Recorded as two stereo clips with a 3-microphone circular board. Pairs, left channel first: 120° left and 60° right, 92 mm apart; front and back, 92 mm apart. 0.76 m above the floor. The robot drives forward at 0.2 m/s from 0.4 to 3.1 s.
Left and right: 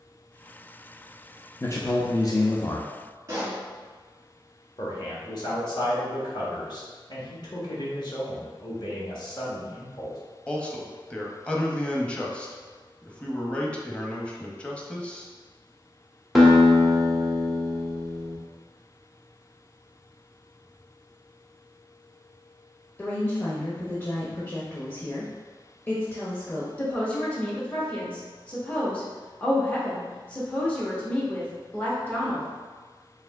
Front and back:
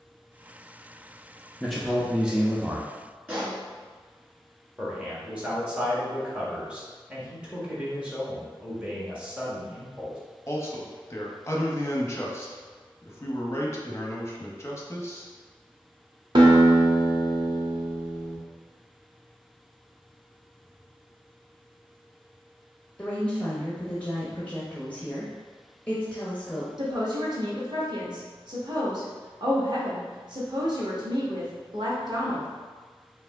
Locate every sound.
1.6 s a man speaking: 80° left, 0.5 m; by 2.9 s 120° left, 0.6 m
3.3 s a pop: 115° right, 1.7 m
4.8 s a man speaking: 105° left, 1.2 m
10.5 s a man speaking: 45° left, 0.7 m
16.4 s a guitar: 150° right, 0.9 m
23.0 s a woman speaking: 65° left, 0.7 m
26.8 s a woman speaking: 165° right, 1.2 m